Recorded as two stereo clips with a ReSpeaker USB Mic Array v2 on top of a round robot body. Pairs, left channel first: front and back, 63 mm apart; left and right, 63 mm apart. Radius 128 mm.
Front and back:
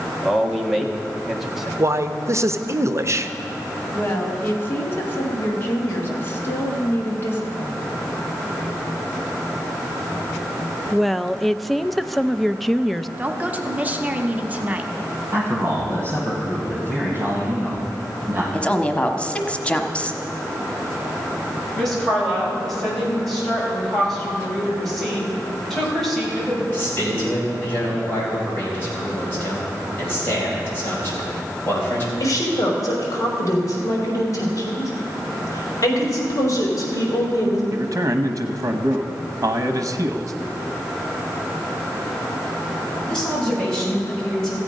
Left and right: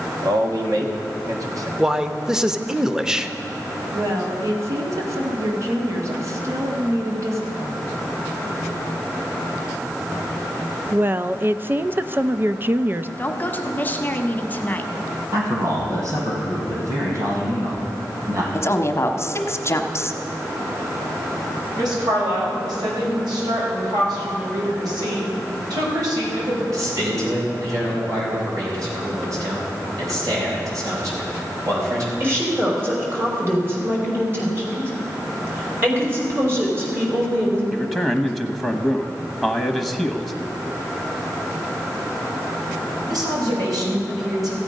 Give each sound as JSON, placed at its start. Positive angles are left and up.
{"t": 0.2, "sound": "a man speaking", "azimuth_deg": -95, "distance_m": 1.5}
{"t": 1.8, "sound": "a man speaking", "azimuth_deg": -165, "distance_m": 0.8}
{"t": 3.9, "sound": "a woman speaking", "azimuth_deg": -55, "distance_m": 1.9}
{"t": 10.9, "sound": "a woman speaking", "azimuth_deg": -90, "distance_m": 0.5}
{"t": 13.2, "sound": "a woman speaking", "azimuth_deg": 130, "distance_m": 1.2}
{"t": 15.3, "sound": "a man speaking", "azimuth_deg": -125, "distance_m": 5.0}
{"t": 18.5, "sound": "a woman speaking", "azimuth_deg": 65, "distance_m": 1.1}
{"t": 21.8, "sound": "a woman speaking", "azimuth_deg": -85, "distance_m": 4.0}
{"t": 26.7, "sound": "a man speaking", "azimuth_deg": -60, "distance_m": 4.5}
{"t": 32.2, "sound": "a woman speaking", "azimuth_deg": -35, "distance_m": 3.0}
{"t": 37.7, "sound": "a man speaking", "azimuth_deg": -175, "distance_m": 1.0}
{"t": 43.1, "sound": "a woman speaking", "azimuth_deg": -80, "distance_m": 4.0}